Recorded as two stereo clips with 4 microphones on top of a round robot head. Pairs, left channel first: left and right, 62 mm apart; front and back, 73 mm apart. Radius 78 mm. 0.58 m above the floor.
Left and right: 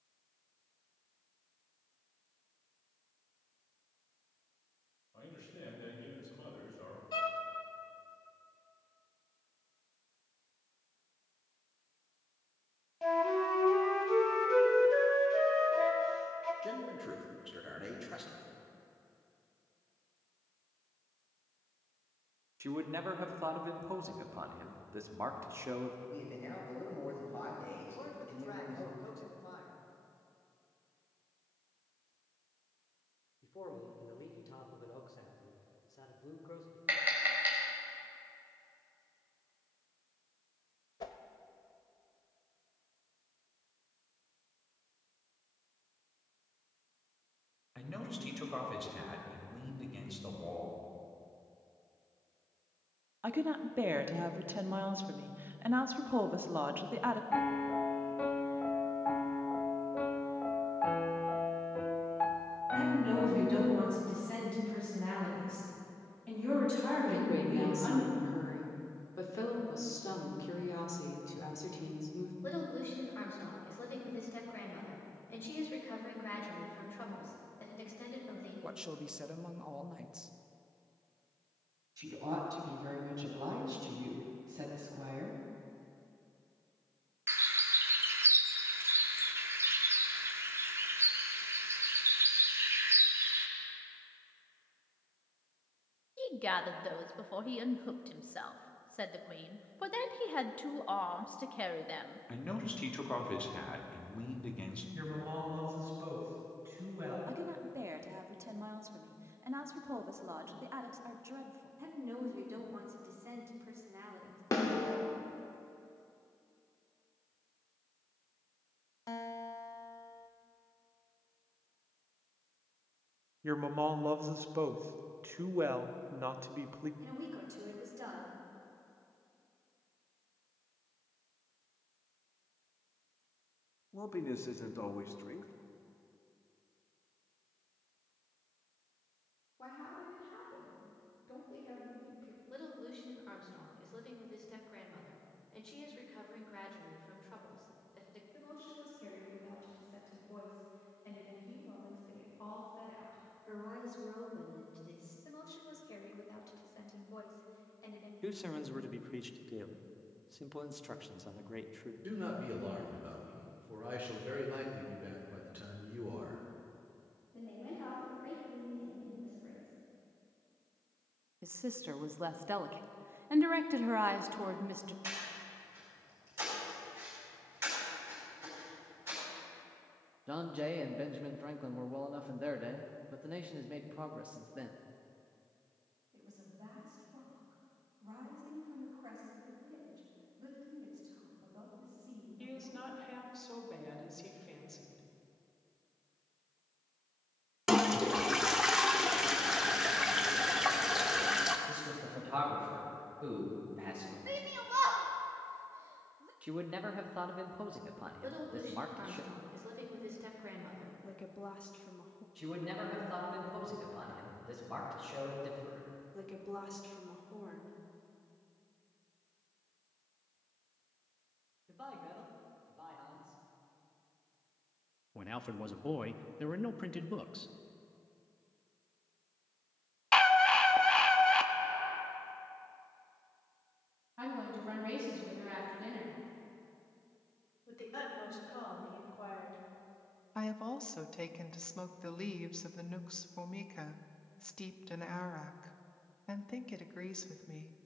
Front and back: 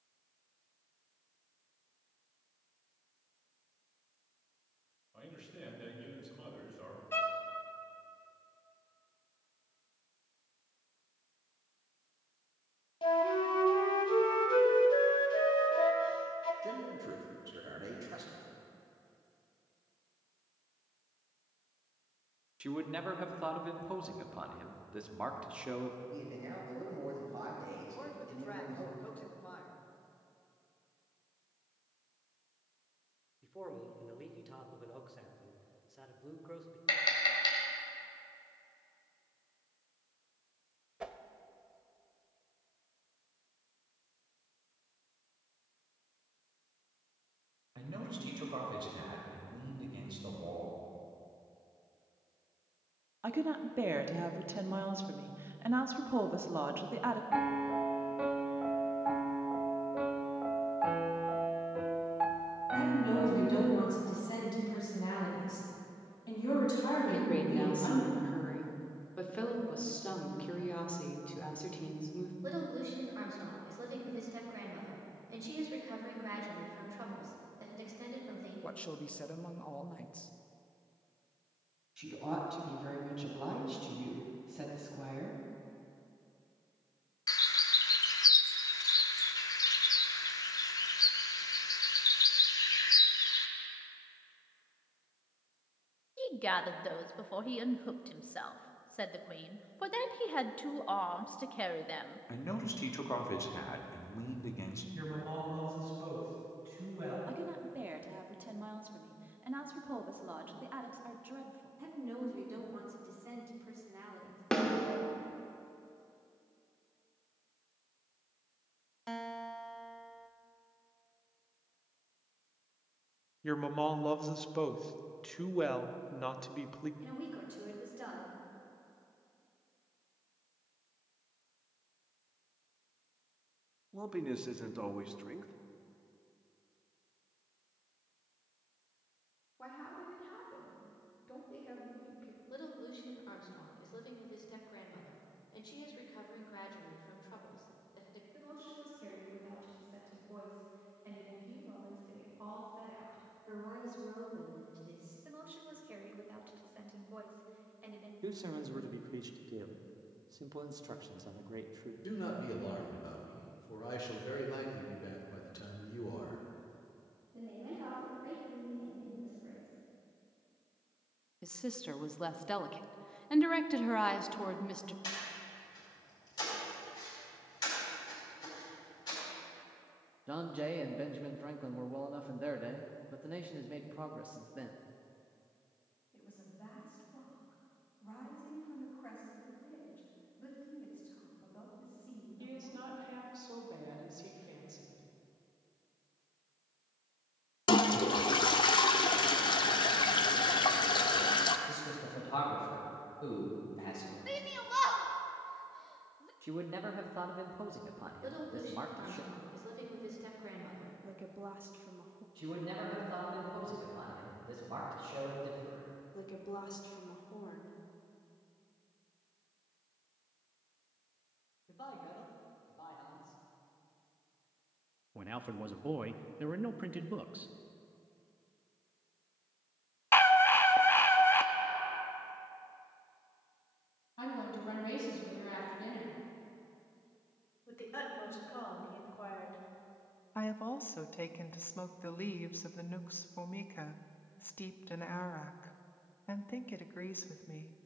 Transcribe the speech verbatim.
I understand that you and some others are Genuine truth, Mister Darnay, trust me. She would never have thought of imposing upon him this marked show. We had been out a little more than five days, Armed with and we were in drags for hopes. poking the fire. Before me, in the leafy top of an oak sapling, sat a blue grosbeak. I noticed he took off his hat and leaned against the wall. I could not bear to have her ten miles from me, and asked for Purvis Lodge with the adequate. I don't know if you don't want to descend to personalities. In your retirement, Kinraid now please. seemed recurring, but Philip was stung with curiosity to ascertain his new. Little Lucian Armstrong is living with his step-grandmother, and she is recovering gradually from troubles that had extended of late. What shall be said among all knights? She ought to be very much obliged to you, said the squire. He gathered those before he unhooked himself, said the Queen, for then he had two arms to carry them. I noticed he took off his hat and leaned against. Your mamma loves us both too well. I could not bear to have her ten miles from me, and asked for Purvis Lodge. The attics are dreadful. I don't know if you don't want to descend to personalities. Your mamma loves us both too well not to be pleased. In a week or two it was done. Lumpiness isn't always strength. Why, how did it happen? Don't they have moving pictures? Little Lucian Armstrong is living with his step-grandmother, and she is recovering gradually from troubles that had. The motion was carried without a dissenting voice, and in a few moments they all fled out. Aurora's robe and this. The motion was carried without a dissenting voice, and in a. Two sermons were to be preached daily, simple instructions on the great truth. Do not be alarmed about me, for I shall very likely be back by the time you are. Then they went off with great glee and in whispers. His sister was less delicate, and directed her eyes toward Mister. John Jay and Benjamin Franklin were well enough in their day, but the nation has made progress since then. It was a vast rock, rising from the crest of the ridge, lifting its top above the sea. He is not half so bad as he fancied. This was the photographer, who, passing. Leave me alone! She would never have thought of imposing upon him. Little this Lucian marked Armstrong show. Is living with his step-grandmother. Like a blast from a hole. She would never have thought of imposing upon him. This marked show of deferred. Like a blast from a horn. Goodbye, Gretel. Goodbye, Hans. When Alfred was a boy, there were no printed books. I'm going to run races with her after dinner. With the utmost calm he inquired. I have also taken to smoke the leaves of the Nux vomica, steeped in arak, and think it agrees with me.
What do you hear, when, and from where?
5.1 s a man speaking: 100° left, 3.5 m
7.1 s a violin: 55° left, 0.8 m
13.0 s a flute: 5° left, 1.2 m
16.6 s a man speaking: 170° right, 1.5 m
22.6 s a man speaking: 110° right, 1.2 m
26.1 s a man speaking: 140° left, 3.5 m
27.9 s a man speaking: 65° left, 2.0 m
33.4 s a man speaking: 90° left, 1.7 m
36.9 s tapping: 20° right, 1.6 m
41.0 s a whoosh: 100° left, 0.7 m
47.8 s a man speaking: straight behind, 2.5 m
53.2 s a woman speaking: 135° right, 0.9 m
57.3 s a piano: 125° left, 1.0 m
62.8 s a woman speaking: 15° left, 5 m
67.1 s a woman speaking: 65° left, 2.5 m
72.4 s a woman speaking: 140° left, 4 m
78.6 s a woman speaking: 35° right, 0.8 m
82.0 s a woman speaking: 100° right, 3.5 m
87.3 s a bird: 40° right, 0.5 m
96.2 s a woman speaking: 55° left, 0.7 m
102.3 s a man speaking: 25° left, 1.3 m
104.9 s a woman speaking: 130° right, 4.5 m
107.3 s a woman speaking: 120° right, 1.2 m
111.8 s a woman speaking: 130° right, 1.6 m
114.5 s a snare drum: 80° left, 2 m
119.1 s a guitar: 85° left, 0.8 m
123.4 s a woman speaking: 85° right, 0.7 m
127.0 s a woman speaking: 115° right, 2 m
133.9 s a man speaking: 105° left, 1.0 m
139.6 s a woman speaking: 65° left, 2 m
142.5 s a woman speaking: 10° left, 2 m
148.3 s a woman speaking: 130° left, 3.5 m
153.5 s a woman speaking: 160° left, 3 m
155.2 s a woman speaking: 115° left, 2.5 m
158.2 s a man speaking: 175° right, 1.0 m
162.0 s a man speaking: 30° right, 2 m
167.3 s a woman speaking: 135° left, 5 m
171.4 s a woman speaking: 75° right, 0.7 m
175.0 s breathing: 30° right, 4.5 m
180.3 s a man speaking: 135° right, 0.8 m
186.1 s a woman speaking: 65° right, 3 m
192.4 s a woman speaking: 175° left, 2.5 m
197.7 s a toilet flushing: 5° right, 0.6 m
201.7 s a man speaking: 25° right, 3.5 m
204.3 s a shout: 90° right, 0.8 m
206.4 s a man speaking: 150° right, 0.8 m
208.2 s a woman speaking: 135° right, 2 m
211.0 s a woman speaking: 145° left, 0.8 m
212.3 s a man speaking: 175° right, 3.5 m
216.1 s a woman speaking: 5° left, 1.7 m
221.7 s a man speaking: 15° right, 2.5 m
225.2 s a man speaking: 150° left, 0.6 m
230.1 s a scream: 25° left, 0.9 m
234.2 s a woman speaking: 20° right, 4.5 m
237.7 s a woman speaking: 55° left, 3 m
240.3 s a woman speaking: 30° left, 0.6 m